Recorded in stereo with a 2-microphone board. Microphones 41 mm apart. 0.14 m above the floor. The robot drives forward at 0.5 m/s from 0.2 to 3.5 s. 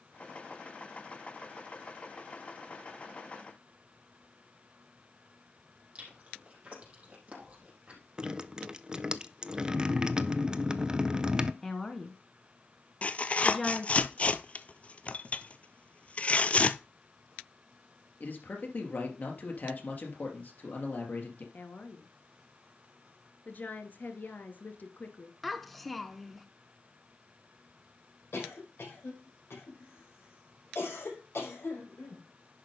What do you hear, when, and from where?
6.0 s chewing: 30° right (ahead or behind), 4 m
8.2 s dripping: 20° right (ahead or behind), 0.5 m
11.6 s a woman speaking: 10° left (ahead or behind), 1.2 m
13.0 s tearing paper: 35° left (ahead or behind), 0.6 m
18.2 s a man speaking: 50° left (ahead or behind), 3 m
21.5 s a woman speaking: 50° left (ahead or behind), 1.9 m
25.4 s a child speaking: 5° left (ahead or behind), 0.7 m
28.3 s a cough: 80° left, 6 m